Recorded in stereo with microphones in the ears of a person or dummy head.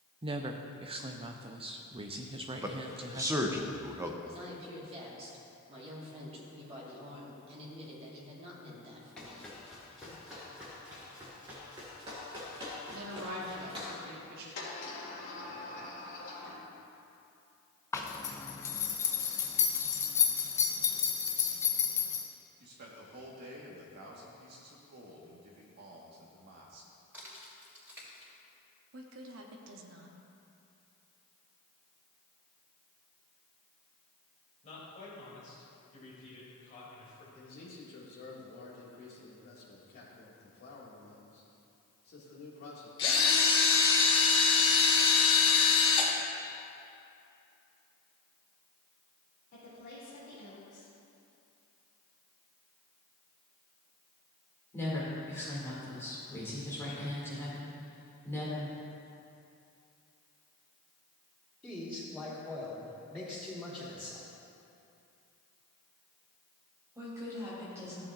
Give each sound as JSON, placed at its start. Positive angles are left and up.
{"t": 0.2, "sound": "a woman speaking", "side_deg": -30, "distance_m": 0.6}
{"t": 2.6, "sound": "a man speaking", "side_deg": -15, "distance_m": 0.7}
{"t": 4.2, "sound": "a woman speaking", "side_deg": -35, "distance_m": 1.5}
{"t": 9.2, "sound": "running footsteps", "side_deg": 10, "distance_m": 1.7}
{"t": 12.9, "sound": "a woman speaking", "side_deg": -55, "distance_m": 1.5}
{"t": 14.6, "sound": "a sliding door", "side_deg": 70, "distance_m": 2.0}
{"t": 17.9, "sound": "a zipper", "side_deg": 20, "distance_m": 0.6}
{"t": 22.6, "sound": "a man speaking", "side_deg": -55, "distance_m": 1.4}
{"t": 27.1, "sound": "a crack", "side_deg": -10, "distance_m": 2.5}
{"t": 28.9, "sound": "a woman speaking", "side_deg": -70, "distance_m": 0.8}
{"t": 34.6, "sound": "a man speaking", "side_deg": 40, "distance_m": 3.0}
{"t": 37.3, "sound": "a man speaking", "side_deg": 55, "distance_m": 2.0}
{"t": 43.0, "sound": "a drill", "side_deg": 25, "distance_m": 1.4}
{"t": 49.5, "sound": "a woman speaking", "side_deg": 60, "distance_m": 2.5}
{"t": 54.7, "sound": "a woman speaking", "side_deg": 15, "distance_m": 2.5}
{"t": 61.6, "sound": "a man speaking", "side_deg": 0, "distance_m": 2.5}
{"t": 67.0, "sound": "a woman speaking", "side_deg": -15, "distance_m": 3.0}